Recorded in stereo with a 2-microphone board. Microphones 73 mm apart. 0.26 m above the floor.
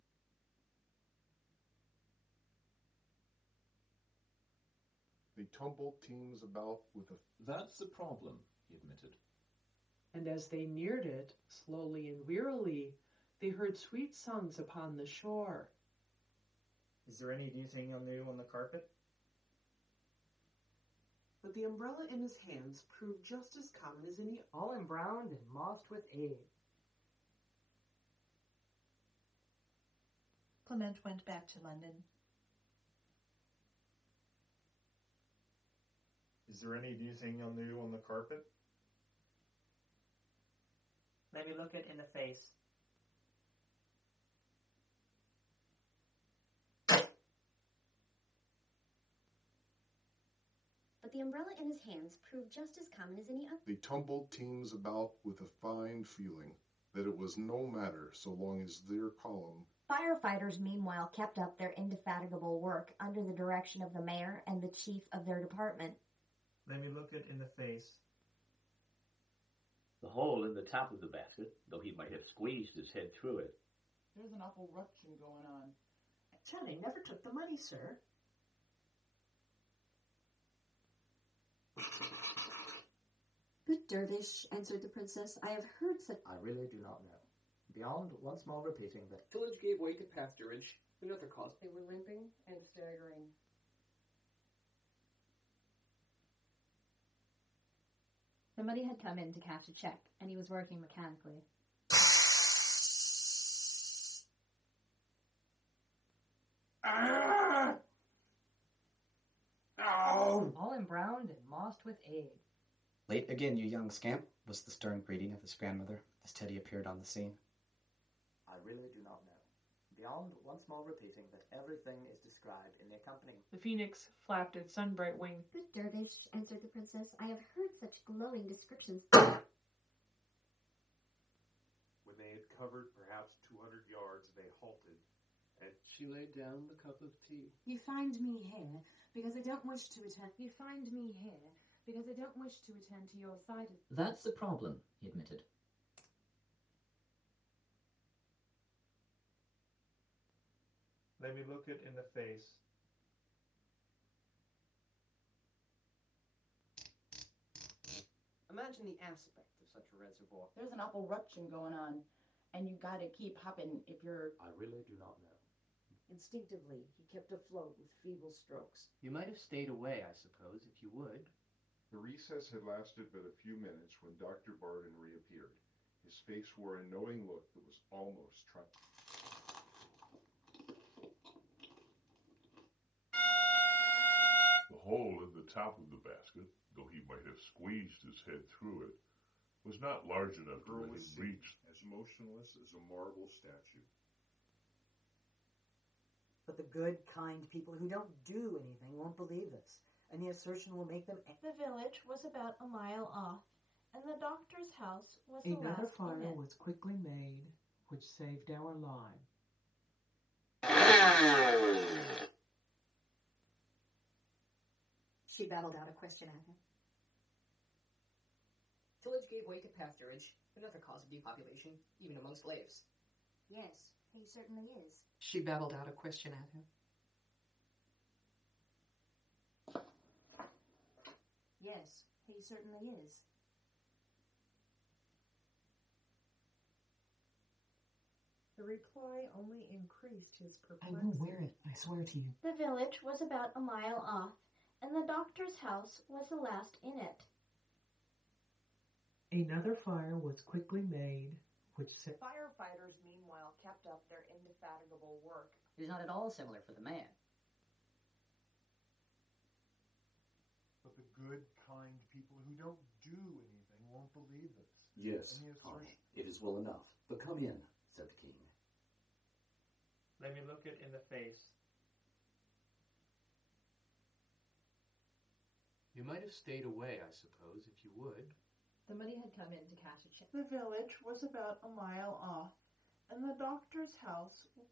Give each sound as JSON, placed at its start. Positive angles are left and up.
{"t": 5.4, "sound": "a man speaking", "side_deg": -15, "distance_m": 1.1}
{"t": 7.4, "sound": "a man speaking", "side_deg": 25, "distance_m": 1.2}
{"t": 10.1, "sound": "a woman speaking", "side_deg": 10, "distance_m": 1.5}
{"t": 17.1, "sound": "a man speaking", "side_deg": 60, "distance_m": 2.0}
{"t": 21.4, "sound": "a woman speaking", "side_deg": 45, "distance_m": 1.8}
{"t": 24.5, "sound": "a man speaking", "side_deg": 30, "distance_m": 1.8}
{"t": 30.7, "sound": "a woman speaking", "side_deg": -15, "distance_m": 1.0}
{"t": 36.5, "sound": "a man speaking", "side_deg": 60, "distance_m": 2.0}
{"t": 41.3, "sound": "a man speaking", "side_deg": 30, "distance_m": 1.5}
{"t": 46.9, "sound": "a clap", "side_deg": 65, "distance_m": 1.9}
{"t": 51.0, "sound": "a woman speaking", "side_deg": 10, "distance_m": 1.3}
{"t": 53.7, "sound": "a man speaking", "side_deg": 0, "distance_m": 1.0}
{"t": 59.9, "sound": "a woman speaking", "side_deg": -15, "distance_m": 1.1}
{"t": 66.7, "sound": "a man speaking", "side_deg": 50, "distance_m": 2.5}
{"t": 70.0, "sound": "a man speaking", "side_deg": -20, "distance_m": 1.0}
{"t": 74.2, "sound": "a woman speaking", "side_deg": -10, "distance_m": 1.7}
{"t": 76.5, "sound": "a woman speaking", "side_deg": 45, "distance_m": 2.5}
{"t": 81.8, "sound": "writing", "side_deg": 35, "distance_m": 1.8}
{"t": 83.7, "sound": "a woman speaking", "side_deg": 45, "distance_m": 1.9}
{"t": 86.2, "sound": "a man speaking", "side_deg": 50, "distance_m": 2.5}
{"t": 89.3, "sound": "a man speaking", "side_deg": 30, "distance_m": 1.6}
{"t": 91.6, "sound": "a woman speaking", "side_deg": 25, "distance_m": 1.5}
{"t": 98.6, "sound": "a woman speaking", "side_deg": -25, "distance_m": 1.1}
{"t": 101.9, "sound": "a hiss", "side_deg": 55, "distance_m": 1.9}
{"t": 106.8, "sound": "a shout", "side_deg": 30, "distance_m": 1.1}
{"t": 110.5, "sound": "a man speaking", "side_deg": -10, "distance_m": 1.4}
{"t": 113.1, "sound": "a man speaking", "side_deg": -5, "distance_m": 1.0}
{"t": 118.5, "sound": "a man speaking", "side_deg": 40, "distance_m": 1.3}
{"t": 123.5, "sound": "a woman speaking", "side_deg": 0, "distance_m": 0.9}
{"t": 125.5, "sound": "a woman speaking", "side_deg": 35, "distance_m": 1.6}
{"t": 129.1, "sound": "a door slam", "side_deg": 50, "distance_m": 1.8}
{"t": 132.1, "sound": "a man speaking", "side_deg": 50, "distance_m": 1.8}
{"t": 135.8, "sound": "a woman speaking", "side_deg": 25, "distance_m": 1.5}
{"t": 137.7, "sound": "a woman speaking", "side_deg": 45, "distance_m": 2.0}
{"t": 140.4, "sound": "a woman speaking", "side_deg": 20, "distance_m": 1.0}
{"t": 143.9, "sound": "a man speaking", "side_deg": 0, "distance_m": 1.3}
{"t": 146.0, "sound": "a finger snap", "side_deg": -20, "distance_m": 1.0}
{"t": 151.2, "sound": "a man speaking", "side_deg": 40, "distance_m": 1.1}
{"t": 156.8, "sound": "cutlery clinking", "side_deg": 15, "distance_m": 0.7}
{"t": 158.5, "sound": "a man speaking", "side_deg": 10, "distance_m": 1.0}
{"t": 160.6, "sound": "a woman speaking", "side_deg": 20, "distance_m": 1.1}
{"t": 164.4, "sound": "a man speaking", "side_deg": -35, "distance_m": 1.2}
{"t": 166.1, "sound": "a woman speaking", "side_deg": 45, "distance_m": 1.6}
{"t": 169.0, "sound": "a man speaking", "side_deg": -20, "distance_m": 1.3}
{"t": 171.9, "sound": "a man speaking", "side_deg": 20, "distance_m": 1.6}
{"t": 178.7, "sound": "chewing", "side_deg": 10, "distance_m": 1.4}
{"t": 183.1, "sound": "a violin", "side_deg": 15, "distance_m": 0.5}
{"t": 184.7, "sound": "a man speaking", "side_deg": -20, "distance_m": 1.0}
{"t": 190.6, "sound": "a man speaking", "side_deg": 45, "distance_m": 2.0}
{"t": 196.5, "sound": "a man speaking", "side_deg": 40, "distance_m": 1.4}
{"t": 201.4, "sound": "a woman speaking", "side_deg": -5, "distance_m": 1.8}
{"t": 205.4, "sound": "a woman speaking", "side_deg": 50, "distance_m": 2.5}
{"t": 210.6, "sound": "a blender", "side_deg": 15, "distance_m": 0.6}
{"t": 215.3, "sound": "a woman speaking", "side_deg": 35, "distance_m": 1.9}
{"t": 219.0, "sound": "a man speaking", "side_deg": 50, "distance_m": 2.0}
{"t": 223.5, "sound": "a woman speaking", "side_deg": 40, "distance_m": 1.9}
{"t": 225.2, "sound": "a woman speaking", "side_deg": -5, "distance_m": 1.6}
{"t": 229.7, "sound": "footsteps", "side_deg": 5, "distance_m": 0.5}
{"t": 231.6, "sound": "a woman speaking", "side_deg": 45, "distance_m": 1.7}
{"t": 238.6, "sound": "a woman speaking", "side_deg": 30, "distance_m": 1.4}
{"t": 240.8, "sound": "a woman speaking", "side_deg": -30, "distance_m": 1.3}
{"t": 242.4, "sound": "a woman speaking", "side_deg": 15, "distance_m": 1.0}
{"t": 249.3, "sound": "a woman speaking", "side_deg": 15, "distance_m": 1.7}
{"t": 252.2, "sound": "a woman speaking", "side_deg": -20, "distance_m": 1.0}
{"t": 255.8, "sound": "a man speaking", "side_deg": 0, "distance_m": 1.1}
{"t": 260.8, "sound": "a man speaking", "side_deg": 20, "distance_m": 1.0}
{"t": 265.0, "sound": "a man speaking", "side_deg": 35, "distance_m": 2.0}
{"t": 270.2, "sound": "a man speaking", "side_deg": -20, "distance_m": 1.5}
{"t": 275.9, "sound": "a man speaking", "side_deg": -5, "distance_m": 1.6}
{"t": 278.9, "sound": "a woman speaking", "side_deg": 30, "distance_m": 1.6}
{"t": 280.3, "sound": "a woman speaking", "side_deg": -20, "distance_m": 1.5}